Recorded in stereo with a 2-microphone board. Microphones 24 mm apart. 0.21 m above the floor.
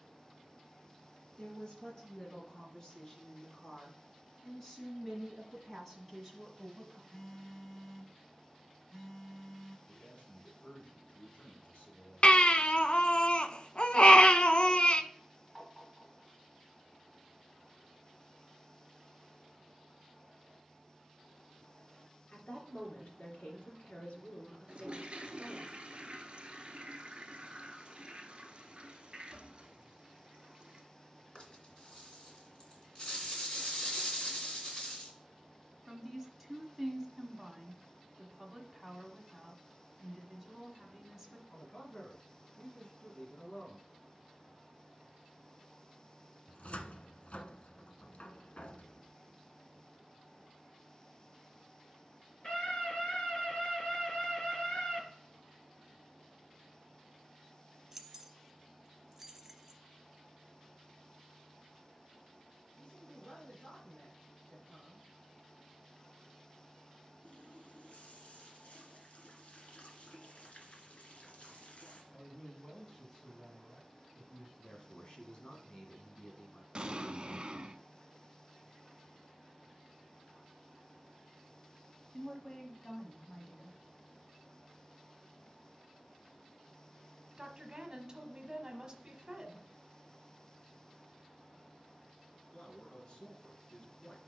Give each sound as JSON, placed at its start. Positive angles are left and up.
{"t": 1.4, "sound": "a woman speaking", "side_deg": 25, "distance_m": 4.0}
{"t": 7.1, "sound": "a phone buzzing", "side_deg": 20, "distance_m": 0.8}
{"t": 9.9, "sound": "a man speaking", "side_deg": 60, "distance_m": 3.0}
{"t": 12.2, "sound": "a baby crying", "side_deg": 50, "distance_m": 0.5}
{"t": 15.6, "sound": "tapping", "side_deg": 30, "distance_m": 2.0}
{"t": 22.3, "sound": "a woman speaking", "side_deg": 70, "distance_m": 2.5}
{"t": 24.7, "sound": "a toilet flushing", "side_deg": -50, "distance_m": 0.8}
{"t": 31.4, "sound": "a rattle", "side_deg": 45, "distance_m": 2.0}
{"t": 35.9, "sound": "a woman speaking", "side_deg": 5, "distance_m": 1.2}
{"t": 41.5, "sound": "a man speaking", "side_deg": 40, "distance_m": 1.5}
{"t": 46.5, "sound": "a cupboard door", "side_deg": 60, "distance_m": 0.6}
{"t": 52.4, "sound": "a scream", "side_deg": 45, "distance_m": 3.5}
{"t": 57.9, "sound": "keys jangling", "side_deg": -15, "distance_m": 0.8}
{"t": 62.8, "sound": "a man speaking", "side_deg": 65, "distance_m": 2.5}
{"t": 67.2, "sound": "a running tap", "side_deg": 60, "distance_m": 1.5}
{"t": 72.1, "sound": "a man speaking", "side_deg": 20, "distance_m": 1.6}
{"t": 74.6, "sound": "a man speaking", "side_deg": 40, "distance_m": 1.3}
{"t": 76.8, "sound": "an explosion", "side_deg": -40, "distance_m": 0.5}
{"t": 82.1, "sound": "a woman speaking", "side_deg": 25, "distance_m": 1.5}
{"t": 87.4, "sound": "a woman speaking", "side_deg": -35, "distance_m": 1.2}
{"t": 92.5, "sound": "a man speaking", "side_deg": 35, "distance_m": 2.5}